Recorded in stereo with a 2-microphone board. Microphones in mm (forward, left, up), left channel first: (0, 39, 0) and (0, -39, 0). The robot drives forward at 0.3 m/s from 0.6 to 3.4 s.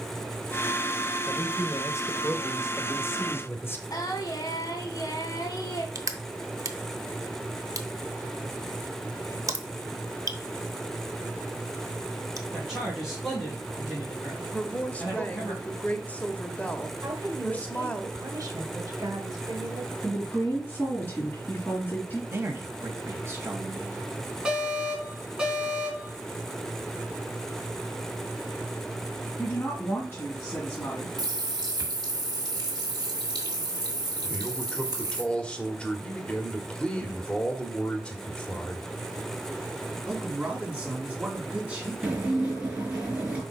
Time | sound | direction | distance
1.3 | a man speaking | 35° left (ahead or behind) | 1.0 m
3.9 | singing | 50° left (ahead or behind) | 1.6 m
6.0 | crushing | 45° right (ahead or behind) | 0.8 m
12.5 | a man speaking | centre (ahead or behind) | 3 m
14.5 | a woman speaking | 15° left (ahead or behind) | 1.0 m
17.0 | a woman speaking | 50° right (ahead or behind) | 2 m
20.0 | a woman speaking | 20° left (ahead or behind) | 4 m
22.3 | a man speaking | 35° right (ahead or behind) | 1.7 m
24.4 | an alarm | 10° right (ahead or behind) | 2.5 m
29.4 | a woman speaking | 25° left (ahead or behind) | 3 m
31.2 | a running tap | 55° right (ahead or behind) | 1.8 m
34.2 | a man speaking | 10° left (ahead or behind) | 1.4 m
40.0 | a man speaking | 15° right (ahead or behind) | 3.5 m
42.0 | dishes clattering | 15° right (ahead or behind) | 3.5 m